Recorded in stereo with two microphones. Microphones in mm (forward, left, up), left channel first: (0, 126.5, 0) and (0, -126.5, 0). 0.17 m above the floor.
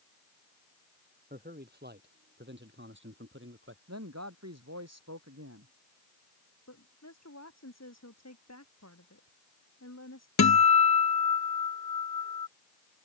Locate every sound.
1.3 s a man speaking: 35° right (ahead or behind); by 3.8 s 50° right (ahead or behind)
3.9 s a man speaking: 70° right (ahead or behind)
6.7 s a woman speaking: 70° left (ahead or behind)
10.4 s a guitar: 85° left